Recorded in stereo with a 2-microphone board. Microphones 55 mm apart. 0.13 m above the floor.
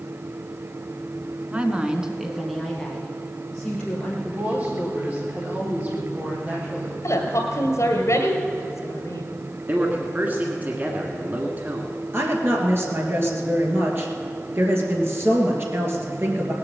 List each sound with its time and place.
1.5 s a woman speaking: 25° right (ahead or behind), 1.3 m; by 4.2 s 10° left (ahead or behind), 3.5 m
4.2 s a woman speaking: 25° right (ahead or behind), 4.5 m
7.0 s a woman speaking: 60° left (ahead or behind), 2.5 m
9.7 s a man speaking: 35° right (ahead or behind), 1.6 m
12.1 s a woman speaking: 50° right (ahead or behind), 2.5 m